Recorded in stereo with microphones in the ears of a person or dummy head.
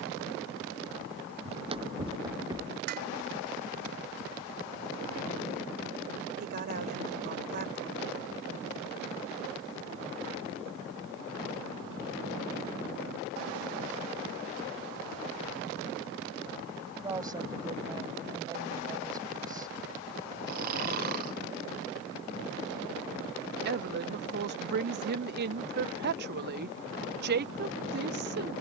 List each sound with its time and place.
1.4 s running footsteps: 30° right (ahead or behind); by 2.7 s 15° right (ahead or behind)
2.9 s dishes clattering: 50° right (ahead or behind)
6.4 s a woman speaking: 50° right (ahead or behind)
17.0 s a woman speaking: 20° right (ahead or behind)
20.5 s snoring: 50° right (ahead or behind)
23.6 s a woman speaking: 55° right (ahead or behind)